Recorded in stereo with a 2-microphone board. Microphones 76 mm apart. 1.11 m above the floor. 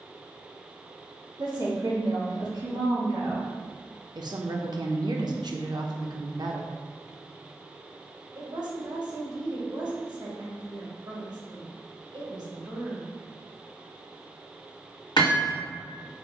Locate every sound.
1.4 s a woman speaking: 80° right, 1.9 m
4.2 s a woman speaking: 65° right (ahead or behind), 0.7 m
8.3 s a woman speaking: 80° right, 2.0 m
15.2 s hammering: 70° left (ahead or behind), 1.4 m